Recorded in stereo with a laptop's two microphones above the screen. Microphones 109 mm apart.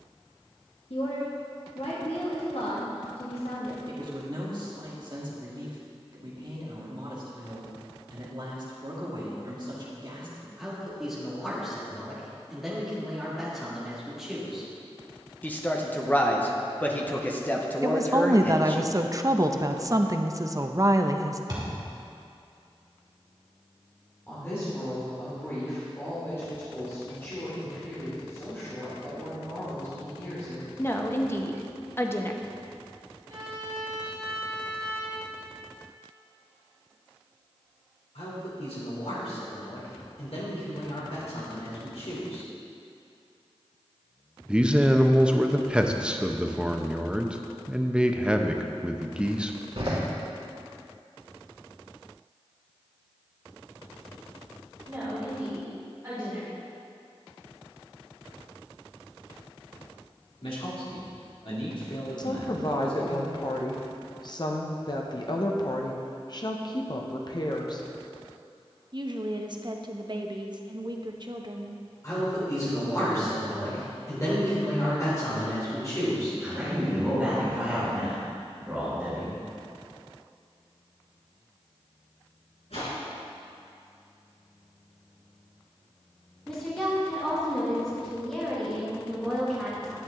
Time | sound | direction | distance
0.9 | a woman speaking | 70° left (ahead or behind) | 1.8 m
3.9 | a man speaking | 45° right (ahead or behind) | 1.6 m
10.6 | a man speaking | 5° right (ahead or behind) | 2.0 m
15.4 | a man speaking | 15° left (ahead or behind) | 0.8 m
17.8 | a woman speaking | 35° right (ahead or behind) | 0.5 m
21.5 | a thud | 40° right (ahead or behind) | 1.8 m
24.3 | a woman speaking | 25° left (ahead or behind) | 2.5 m
30.8 | a woman speaking | 25° left (ahead or behind) | 0.9 m
33.3 | a violin | 40° right (ahead or behind) | 2.5 m
38.1 | a man speaking | 80° left | 3 m
44.5 | a man speaking | 10° right (ahead or behind) | 0.7 m
49.8 | a door slam | 60° right (ahead or behind) | 1.7 m
54.9 | a woman speaking | 25° right (ahead or behind) | 3 m
60.4 | a man speaking | 60° left (ahead or behind) | 2.5 m
62.2 | a woman speaking | 45° left (ahead or behind) | 0.9 m
68.9 | a woman speaking | 45° right (ahead or behind) | 0.8 m
72.0 | a man speaking | 30° left (ahead or behind) | 3.5 m
76.4 | a man speaking | 10° right (ahead or behind) | 3.5 m
82.7 | a whoosh | 80° left | 3.5 m
86.5 | a woman speaking | 5° left (ahead or behind) | 1.6 m